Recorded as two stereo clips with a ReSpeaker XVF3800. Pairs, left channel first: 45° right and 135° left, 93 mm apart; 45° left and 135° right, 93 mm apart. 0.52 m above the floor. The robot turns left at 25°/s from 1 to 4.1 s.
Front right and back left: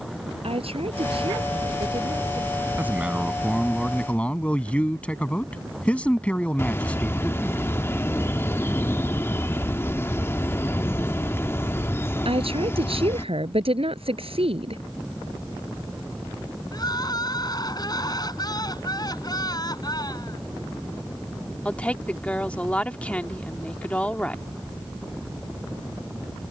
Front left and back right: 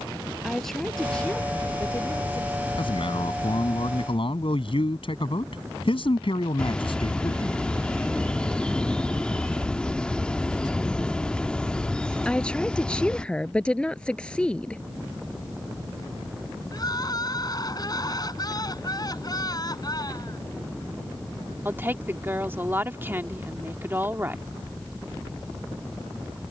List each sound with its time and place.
0.4 s a woman speaking: 130° left; by 2.6 s 90° left
2.8 s a man speaking: 65° left; by 7.6 s 30° left
6.6 s a bird: 25° right
12.2 s a woman speaking: 125° left
16.7 s crying: straight ahead
21.6 s a woman speaking: 105° right